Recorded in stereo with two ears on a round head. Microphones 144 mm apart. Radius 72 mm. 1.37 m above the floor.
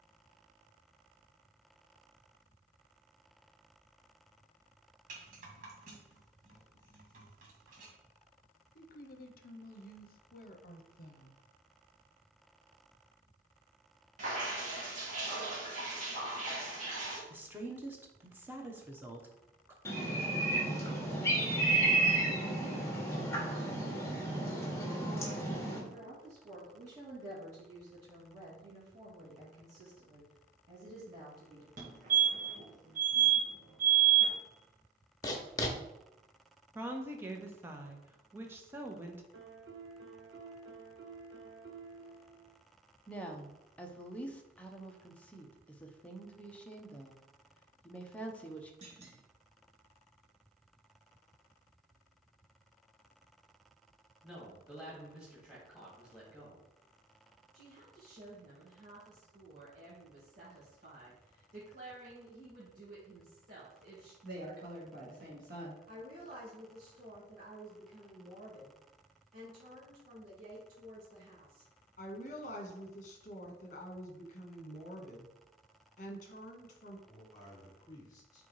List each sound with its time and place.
5.1 s a rattle: 55° right (ahead or behind), 1.9 m
8.8 s a woman speaking: 60° left (ahead or behind), 0.7 m
14.2 s dripping: 50° right (ahead or behind), 2 m
17.3 s a woman speaking: 10° right (ahead or behind), 1.0 m
19.9 s a bird: 20° left (ahead or behind), 1.6 m
25.9 s a woman speaking: 40° right (ahead or behind), 2.5 m
31.8 s a fire alarm: 50° right (ahead or behind), 1.4 m
35.2 s writing: 20° left (ahead or behind), 0.9 m
36.8 s a woman speaking: 15° right (ahead or behind), 0.9 m
39.3 s a piano: 80° right, 0.9 m
43.1 s a woman speaking: 10° left (ahead or behind), 0.8 m
48.8 s a clunk: 40° right (ahead or behind), 1.2 m
54.2 s a man speaking: 5° right (ahead or behind), 2 m
57.5 s a woman speaking: 50° right (ahead or behind), 1.9 m
64.2 s a woman speaking: 60° right (ahead or behind), 1.7 m
65.9 s a woman speaking: 60° right (ahead or behind), 2 m
72.0 s a woman speaking: 50° left (ahead or behind), 1.3 m
77.1 s a man speaking: 25° left (ahead or behind), 2.5 m